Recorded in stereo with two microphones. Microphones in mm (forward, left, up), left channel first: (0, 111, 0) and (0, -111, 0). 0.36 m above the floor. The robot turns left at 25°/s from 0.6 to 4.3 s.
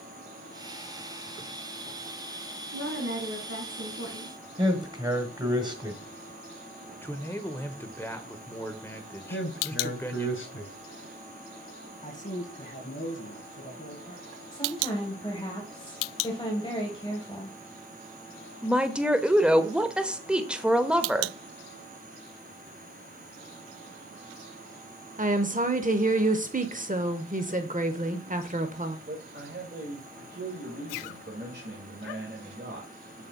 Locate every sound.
2.7 s a woman speaking: 70° right, 2.5 m; by 4.3 s 105° right, 2.5 m
4.6 s a man speaking: 20° right (ahead or behind), 1.5 m
7.0 s a man speaking: 10° left (ahead or behind), 1.0 m
9.3 s a man speaking: 60° left (ahead or behind), 2.5 m
12.0 s a man speaking: 35° left (ahead or behind), 2.5 m
14.5 s a woman speaking: 20° left (ahead or behind), 1.9 m
18.6 s a woman speaking: 5° right (ahead or behind), 0.9 m
25.2 s a woman speaking: 35° right (ahead or behind), 0.9 m
29.1 s a man speaking: 45° right (ahead or behind), 2.0 m